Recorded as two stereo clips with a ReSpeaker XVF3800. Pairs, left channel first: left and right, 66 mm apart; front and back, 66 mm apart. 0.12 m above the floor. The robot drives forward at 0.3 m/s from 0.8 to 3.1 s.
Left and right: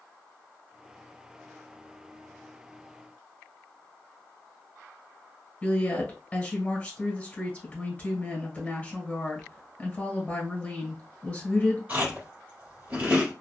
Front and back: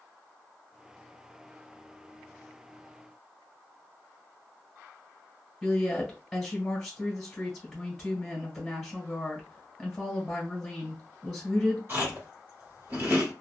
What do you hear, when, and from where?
5.6 s a woman speaking: 100° left, 1.6 m
11.9 s chewing: 145° right, 1.5 m